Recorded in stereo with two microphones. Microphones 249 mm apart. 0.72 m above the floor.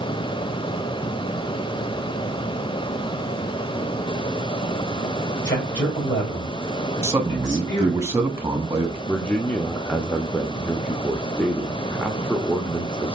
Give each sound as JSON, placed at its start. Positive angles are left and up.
{"t": 5.5, "sound": "a man speaking", "side_deg": 50, "distance_m": 4.0}
{"t": 7.0, "sound": "a man speaking", "side_deg": -10, "distance_m": 1.2}
{"t": 9.1, "sound": "a man speaking", "side_deg": 5, "distance_m": 0.8}